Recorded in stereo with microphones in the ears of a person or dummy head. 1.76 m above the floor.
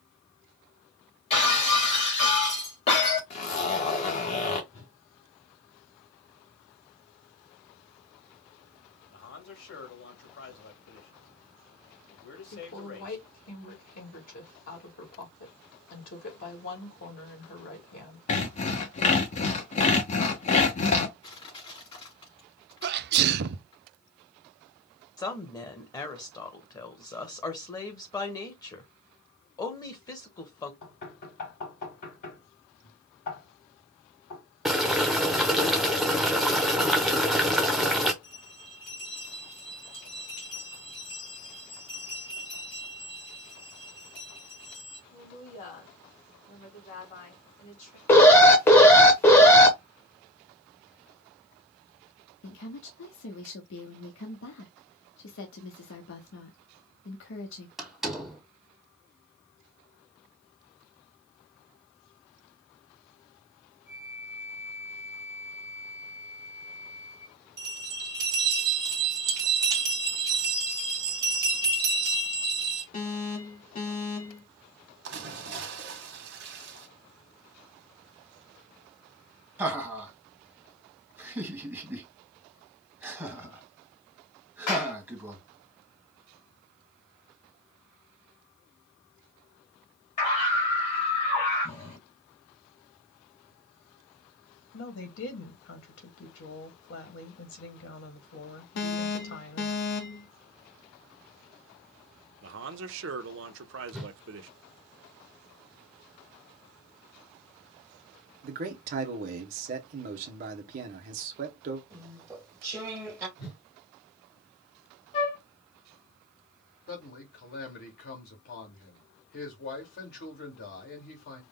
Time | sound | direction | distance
1.3 | breaking glass | 35° left (ahead or behind) | 2.5 m
3.3 | a zipper | 40° left (ahead or behind) | 1.3 m
4.7 | a whoosh | 40° left (ahead or behind) | 3 m
9.1 | a man speaking | 70° left (ahead or behind) | 2 m
12.5 | a woman speaking | 60° left (ahead or behind) | 2.5 m
18.3 | sawing | 45° left (ahead or behind) | 0.8 m
21.2 | crushing | 40° left (ahead or behind) | 3 m
22.8 | a sneeze | 60° right (ahead or behind) | 0.5 m
25.2 | a woman speaking | 25° left (ahead or behind) | 1.3 m
30.8 | knocking | 55° left (ahead or behind) | 3 m
34.6 | boiling | centre (ahead or behind) | 0.7 m
38.2 | a bell | 30° left (ahead or behind) | 1.7 m
45.1 | a woman speaking | 45° left (ahead or behind) | 2.5 m
48.1 | an alarm | 20° left (ahead or behind) | 1.0 m
52.4 | a woman speaking | 80° left | 1.0 m
57.8 | a door slam | 5° right (ahead or behind) | 1.7 m
63.9 | a flute | 40° left (ahead or behind) | 1.2 m
67.6 | a bell | 25° right (ahead or behind) | 1.2 m
72.9 | an alarm | 55° left (ahead or behind) | 2 m
75.0 | a splash | 65° right (ahead or behind) | 1.5 m
79.6 | laughter | 15° right (ahead or behind) | 1.8 m
84.7 | a clap | 60° left (ahead or behind) | 2.5 m
90.2 | a scream | 45° left (ahead or behind) | 3 m
94.7 | a woman speaking | 75° left (ahead or behind) | 1.9 m
98.8 | an alarm | 70° left (ahead or behind) | 1.0 m
102.4 | a man speaking | 75° right (ahead or behind) | 0.9 m
103.9 | a whoosh | 5° left (ahead or behind) | 0.8 m
108.4 | a man speaking | 45° right (ahead or behind) | 0.8 m
111.9 | chewing | 20° right (ahead or behind) | 1.7 m
113.4 | a whoosh | 55° left (ahead or behind) | 2.5 m
115.1 | a flute | 40° left (ahead or behind) | 1.6 m
116.9 | a man speaking | 60° left (ahead or behind) | 2 m